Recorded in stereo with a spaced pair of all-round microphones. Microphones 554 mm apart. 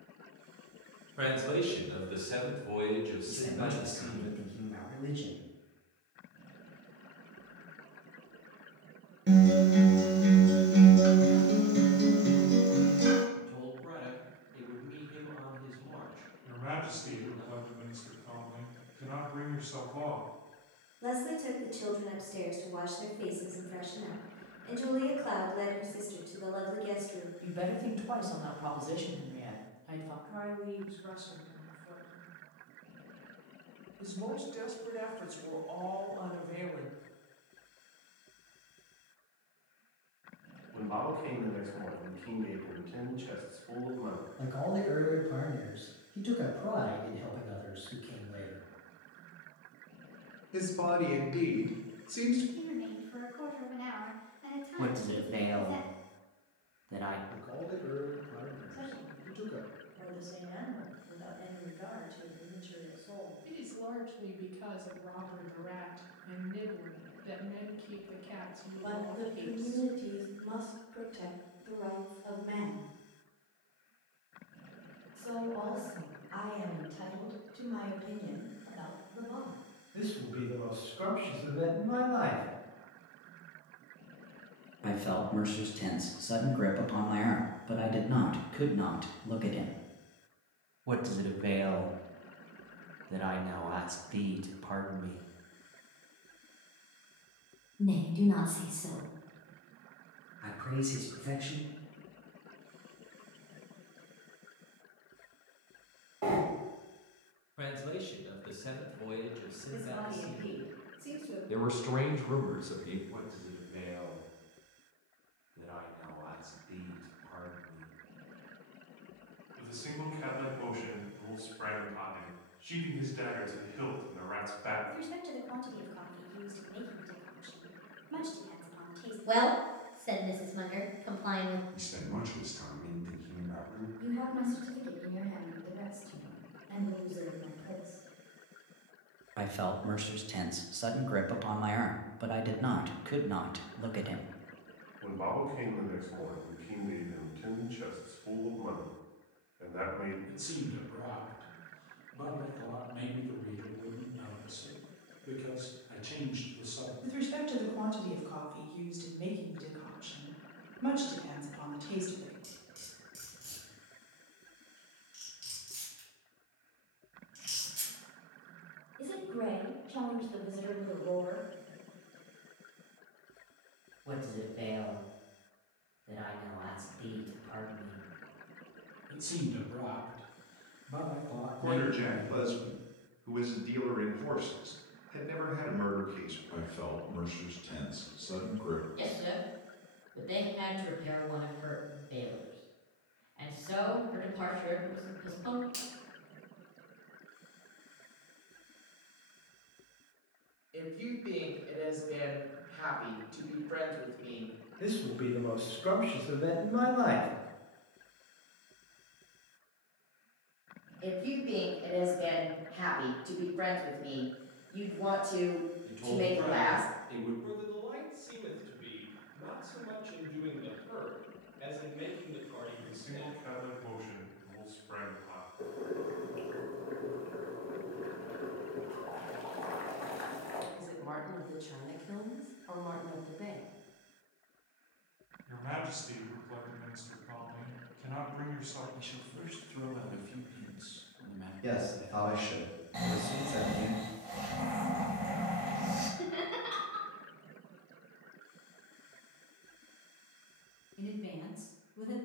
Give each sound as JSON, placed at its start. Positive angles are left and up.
{"t": 1.2, "sound": "a man speaking", "side_deg": -25, "distance_m": 0.9}
{"t": 3.3, "sound": "a man speaking", "side_deg": -75, "distance_m": 1.4}
{"t": 9.3, "sound": "a guitar", "side_deg": -20, "distance_m": 0.5}
{"t": 13.3, "sound": "a man speaking", "side_deg": -60, "distance_m": 1.1}
{"t": 16.4, "sound": "a man speaking", "side_deg": -80, "distance_m": 1.7}
{"t": 21.0, "sound": "a woman speaking", "side_deg": -5, "distance_m": 1.1}
{"t": 27.4, "sound": "a woman speaking", "side_deg": -50, "distance_m": 1.0}
{"t": 30.2, "sound": "a woman speaking", "side_deg": -55, "distance_m": 0.9}
{"t": 34.0, "sound": "a woman speaking", "side_deg": -80, "distance_m": 0.8}
{"t": 40.7, "sound": "a man speaking", "side_deg": -50, "distance_m": 1.3}
{"t": 44.4, "sound": "a man speaking", "side_deg": -10, "distance_m": 1.3}
{"t": 50.5, "sound": "a woman speaking", "side_deg": 30, "distance_m": 0.6}
{"t": 52.5, "sound": "a woman speaking", "side_deg": -25, "distance_m": 1.1}
{"t": 54.8, "sound": "a man speaking", "side_deg": -40, "distance_m": 0.6}
{"t": 57.3, "sound": "a man speaking", "side_deg": 30, "distance_m": 0.6}
{"t": 58.7, "sound": "a woman speaking", "side_deg": -50, "distance_m": 2.0}
{"t": 63.5, "sound": "a woman speaking", "side_deg": -70, "distance_m": 0.9}
{"t": 68.8, "sound": "a woman speaking", "side_deg": -65, "distance_m": 1.6}
{"t": 75.2, "sound": "a woman speaking", "side_deg": -80, "distance_m": 1.9}
{"t": 79.9, "sound": "a man speaking", "side_deg": -55, "distance_m": 1.1}
{"t": 84.8, "sound": "a man speaking", "side_deg": 15, "distance_m": 0.7}
{"t": 90.9, "sound": "a man speaking", "side_deg": -55, "distance_m": 0.5}
{"t": 97.8, "sound": "a woman speaking", "side_deg": 10, "distance_m": 0.8}
{"t": 100.4, "sound": "a man speaking", "side_deg": -30, "distance_m": 0.6}
{"t": 106.2, "sound": "breathing", "side_deg": -75, "distance_m": 1.0}
{"t": 107.6, "sound": "a man speaking", "side_deg": 40, "distance_m": 0.5}
{"t": 109.7, "sound": "a woman speaking", "side_deg": -75, "distance_m": 1.8}
{"t": 111.5, "sound": "a man speaking", "side_deg": 40, "distance_m": 0.5}
{"t": 113.1, "sound": "a man speaking", "side_deg": -40, "distance_m": 0.9}
{"t": 119.6, "sound": "a man speaking", "side_deg": -60, "distance_m": 1.6}
{"t": 124.8, "sound": "a woman speaking", "side_deg": -50, "distance_m": 1.0}
{"t": 129.3, "sound": "a woman speaking", "side_deg": -15, "distance_m": 0.8}
{"t": 131.7, "sound": "a man speaking", "side_deg": -80, "distance_m": 1.8}
{"t": 134.0, "sound": "a woman speaking", "side_deg": -60, "distance_m": 1.2}
{"t": 139.4, "sound": "a man speaking", "side_deg": -70, "distance_m": 0.5}
{"t": 145.0, "sound": "a man speaking", "side_deg": -65, "distance_m": 1.1}
{"t": 150.3, "sound": "a man speaking", "side_deg": -40, "distance_m": 1.6}
{"t": 157.0, "sound": "a woman speaking", "side_deg": -70, "distance_m": 1.3}
{"t": 162.4, "sound": "cutlery clinking", "side_deg": -55, "distance_m": 1.1}
{"t": 169.0, "sound": "a woman speaking", "side_deg": -70, "distance_m": 1.8}
{"t": 174.1, "sound": "a man speaking", "side_deg": -80, "distance_m": 1.8}
{"t": 179.1, "sound": "a man speaking", "side_deg": -60, "distance_m": 1.1}
{"t": 181.6, "sound": "a man speaking", "side_deg": -30, "distance_m": 0.7}
{"t": 186.5, "sound": "a man speaking", "side_deg": 10, "distance_m": 0.8}
{"t": 189.0, "sound": "a man speaking", "side_deg": -40, "distance_m": 1.3}
{"t": 195.7, "sound": "a finger snap", "side_deg": -40, "distance_m": 1.4}
{"t": 200.7, "sound": "a woman speaking", "side_deg": -70, "distance_m": 1.5}
{"t": 204.8, "sound": "a man speaking", "side_deg": 20, "distance_m": 0.7}
{"t": 211.0, "sound": "a woman speaking", "side_deg": -80, "distance_m": 1.3}
{"t": 215.8, "sound": "a man speaking", "side_deg": -50, "distance_m": 1.6}
{"t": 217.4, "sound": "a man speaking", "side_deg": -15, "distance_m": 1.2}
{"t": 222.8, "sound": "a man speaking", "side_deg": -70, "distance_m": 1.7}
{"t": 225.6, "sound": "boiling", "side_deg": 55, "distance_m": 0.7}
{"t": 230.8, "sound": "a woman speaking", "side_deg": 0, "distance_m": 0.9}
{"t": 235.5, "sound": "a man speaking", "side_deg": -55, "distance_m": 0.8}
{"t": 238.9, "sound": "a man speaking", "side_deg": -50, "distance_m": 0.7}
{"t": 241.6, "sound": "a man speaking", "side_deg": -65, "distance_m": 1.3}
{"t": 242.9, "sound": "snoring", "side_deg": -50, "distance_m": 0.8}
{"t": 246.2, "sound": "laughter", "side_deg": -85, "distance_m": 1.5}
{"t": 251.0, "sound": "a woman speaking", "side_deg": 35, "distance_m": 0.6}